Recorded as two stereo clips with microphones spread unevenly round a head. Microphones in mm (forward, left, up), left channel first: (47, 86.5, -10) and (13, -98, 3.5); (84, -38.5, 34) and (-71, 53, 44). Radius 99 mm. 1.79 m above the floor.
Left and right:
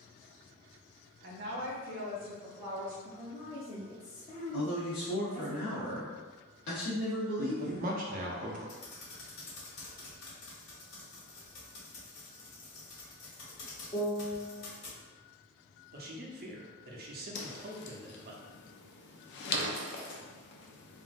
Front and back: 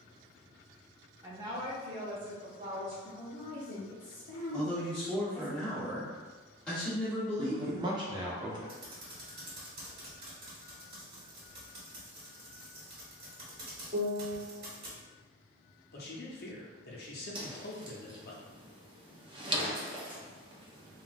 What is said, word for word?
And now I feel as if the flowers from the horizon expand. Although you swore for an hour, I should never believe you. Much now. But she did fear that if she simply told him that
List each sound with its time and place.
1.2 s a woman speaking: 135° right, 0.6 m; by 3.0 s 155° right, 1.8 m
3.0 s a woman speaking: 20° left, 0.7 m
4.5 s a man speaking: 55° left, 0.7 m
7.4 s a man speaking: 145° right, 0.6 m
8.7 s typing on a keyboard: 110° left, 1.3 m
13.9 s a piano: 130° left, 1.1 m
15.9 s a man speaking: 70° right, 0.7 m
17.4 s a whoosh: 90° left, 0.5 m